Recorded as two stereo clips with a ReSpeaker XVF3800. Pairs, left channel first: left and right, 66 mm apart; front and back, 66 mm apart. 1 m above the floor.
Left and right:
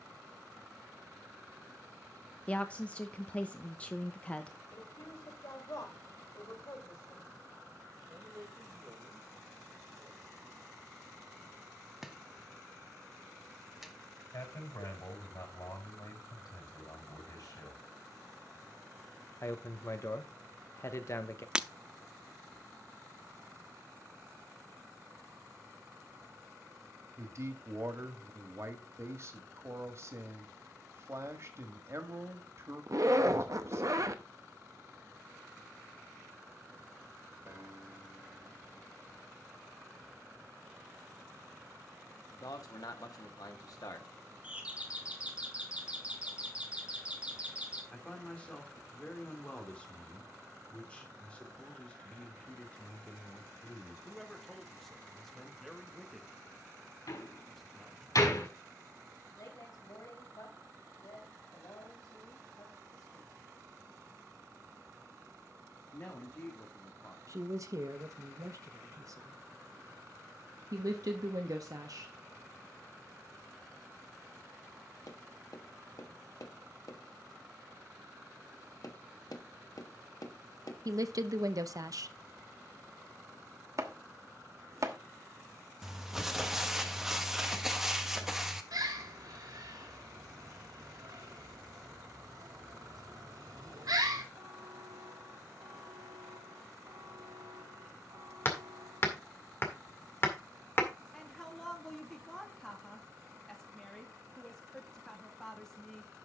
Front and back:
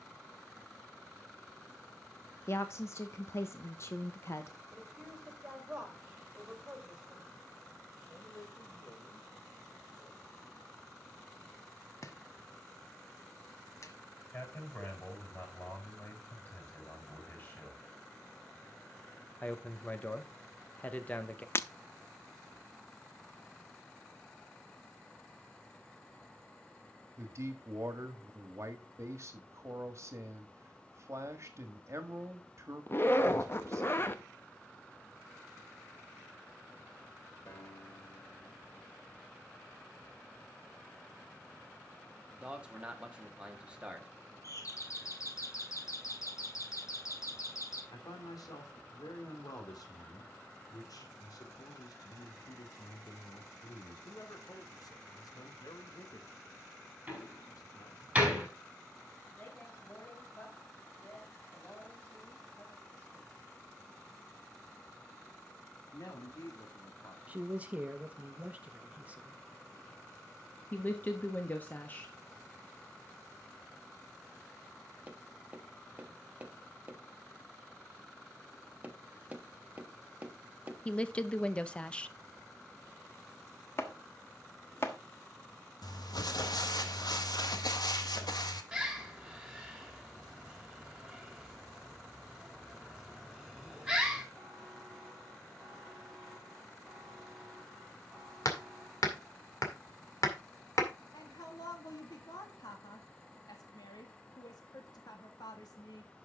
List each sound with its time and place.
2.5 s a woman speaking: 25° left, 0.9 m
4.7 s a woman speaking: 105° left, 4 m
8.1 s a man speaking: 40° right, 5.5 m
12.0 s chopping: 5° right, 1.2 m
14.3 s a man speaking: 65° left, 6.5 m
19.4 s a man speaking: 60° left, 1.0 m
21.6 s breaking glass: 20° right, 0.5 m
27.2 s a man speaking: 135° right, 1.6 m
32.9 s a zipper: 55° right, 0.9 m
37.5 s a guitar: 45° right, 6 m
42.3 s a man speaking: 110° left, 1.7 m
44.4 s a doorbell: 20° right, 1.7 m
47.9 s a man speaking: 15° left, 2.5 m
54.0 s a man speaking: 5° left, 1.7 m
57.1 s a door slam: 110° left, 5 m
59.4 s a woman speaking: 70° left, 5.5 m
65.9 s a woman speaking: 35° left, 1.8 m
67.3 s a man speaking: 115° right, 1.2 m
70.7 s a woman speaking: 65° right, 1.0 m
75.1 s tapping: 115° left, 1.2 m
80.8 s a woman speaking: 70° right, 0.7 m
83.8 s chopping: 50° right, 1.2 m
85.8 s crumpling: 5° right, 1.2 m
88.7 s a bird: 95° right, 3 m
94.3 s a buzzer: 90° right, 3 m
98.5 s hammering: 35° left, 2 m
101.1 s a woman speaking: 10° left, 1.9 m